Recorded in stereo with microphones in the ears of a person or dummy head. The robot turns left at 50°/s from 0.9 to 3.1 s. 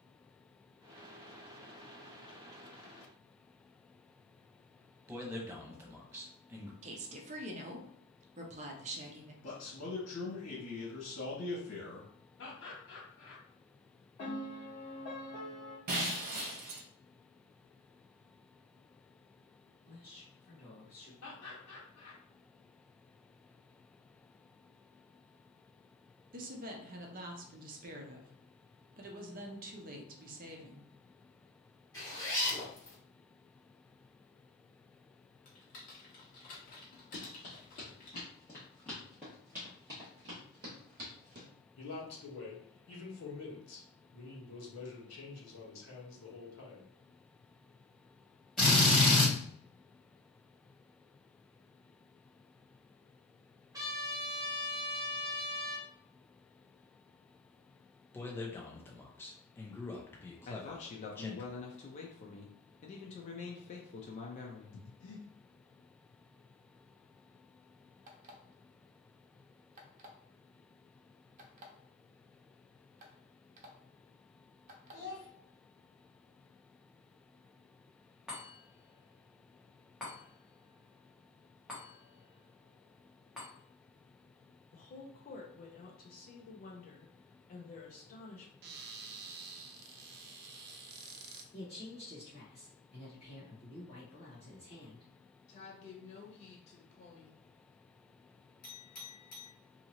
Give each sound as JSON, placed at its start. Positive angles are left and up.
{"t": 5.1, "sound": "a man speaking", "side_deg": -15, "distance_m": 1.1}
{"t": 6.8, "sound": "a woman speaking", "side_deg": -40, "distance_m": 0.6}
{"t": 9.4, "sound": "a man speaking", "side_deg": 75, "distance_m": 1.7}
{"t": 12.4, "sound": "laughter", "side_deg": 60, "distance_m": 1.4}
{"t": 14.2, "sound": "a piano", "side_deg": 25, "distance_m": 1.5}
{"t": 15.9, "sound": "breaking glass", "side_deg": -45, "distance_m": 0.5}
{"t": 19.9, "sound": "a man speaking", "side_deg": 20, "distance_m": 2.0}
{"t": 21.2, "sound": "laughter", "side_deg": 75, "distance_m": 1.2}
{"t": 26.3, "sound": "a woman speaking", "side_deg": -45, "distance_m": 0.6}
{"t": 31.9, "sound": "a zipper", "side_deg": 20, "distance_m": 1.8}
{"t": 35.5, "sound": "typing on a keyboard", "side_deg": 40, "distance_m": 0.8}
{"t": 37.1, "sound": "running footsteps", "side_deg": 40, "distance_m": 1.7}
{"t": 41.8, "sound": "a man speaking", "side_deg": 75, "distance_m": 1.3}
{"t": 48.6, "sound": "a drill", "side_deg": 0, "distance_m": 1.6}
{"t": 53.7, "sound": "a trumpet", "side_deg": -20, "distance_m": 0.8}
{"t": 58.1, "sound": "a man speaking", "side_deg": 10, "distance_m": 0.5}
{"t": 60.5, "sound": "a man speaking", "side_deg": 30, "distance_m": 0.5}
{"t": 64.7, "sound": "breathing", "side_deg": 70, "distance_m": 0.7}
{"t": 68.1, "sound": "an alarm clock", "side_deg": -40, "distance_m": 0.7}
{"t": 74.9, "sound": "a child speaking", "side_deg": -55, "distance_m": 1.2}
{"t": 78.3, "sound": "a chime", "side_deg": -5, "distance_m": 1.2}
{"t": 84.7, "sound": "a woman speaking", "side_deg": 40, "distance_m": 0.7}
{"t": 88.6, "sound": "a cupboard door", "side_deg": -55, "distance_m": 0.6}
{"t": 91.5, "sound": "a woman speaking", "side_deg": 25, "distance_m": 1.0}
{"t": 95.5, "sound": "a woman speaking", "side_deg": 35, "distance_m": 0.7}
{"t": 98.6, "sound": "a clink", "side_deg": 45, "distance_m": 1.4}